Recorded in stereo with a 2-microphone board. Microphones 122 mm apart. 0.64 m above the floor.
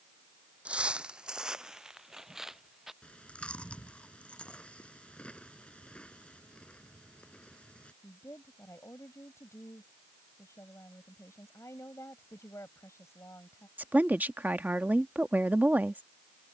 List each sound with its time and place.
0.7 s footsteps: 10° right (ahead or behind); by 2.9 s 5° right (ahead or behind)
3.0 s chewing: 10° left (ahead or behind)
8.0 s a woman speaking: 20° left (ahead or behind)
13.8 s a woman speaking: 15° right (ahead or behind)